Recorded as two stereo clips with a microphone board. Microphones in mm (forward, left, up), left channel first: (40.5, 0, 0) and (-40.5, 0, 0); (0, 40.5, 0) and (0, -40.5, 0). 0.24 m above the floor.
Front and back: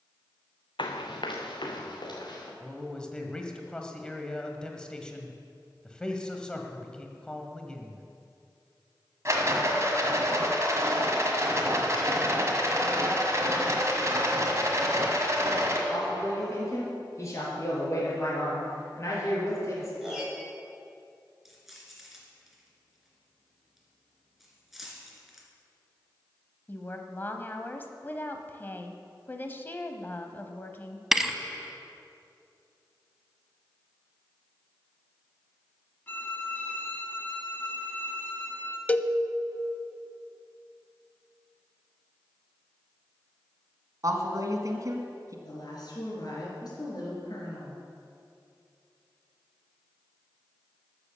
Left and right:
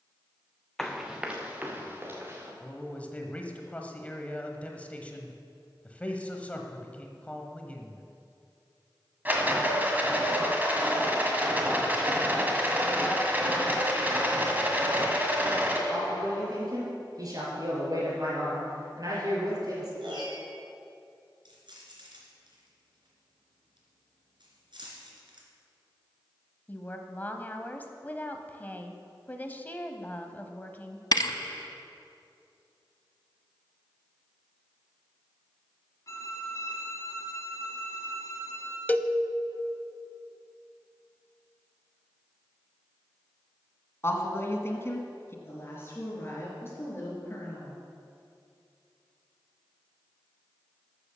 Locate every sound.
0.8 s running footsteps: 5° left, 1.3 m; by 2.5 s 30° right, 3.5 m
2.6 s a man speaking: 60° left, 1.2 m
9.2 s a rattle: 150° right, 1.8 m
15.9 s a man speaking: 50° right, 4 m
20.0 s a piano: 95° right, 4 m
21.4 s keys jangling: 95° right, 3 m
26.7 s a woman speaking: 40° left, 1.1 m
31.1 s a thud: 95° left, 0.7 m
36.1 s a violin: 60° left, 1.7 m
38.9 s a cowbell: 50° left, 0.8 m
44.0 s a man speaking: 145° left, 1.7 m
45.5 s a woman speaking: 30° left, 4.5 m